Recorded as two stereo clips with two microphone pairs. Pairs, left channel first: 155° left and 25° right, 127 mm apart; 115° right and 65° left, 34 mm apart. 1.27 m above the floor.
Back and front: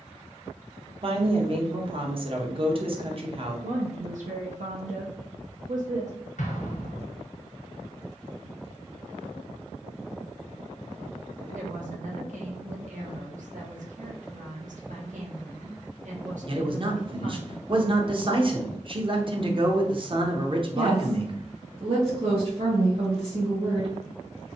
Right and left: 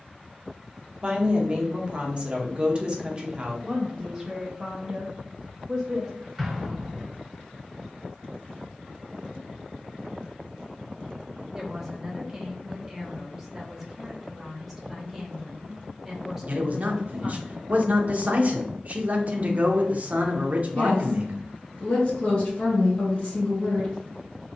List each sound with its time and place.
1.0 s a woman speaking: 10° left, 0.9 m
3.6 s a woman speaking: 15° right, 0.6 m
6.4 s an explosion: 160° left, 1.0 m
11.5 s a woman speaking: 20° right, 1.1 m
16.5 s a man speaking: 20° left, 0.8 m
20.8 s a woman speaking: 65° right, 1.5 m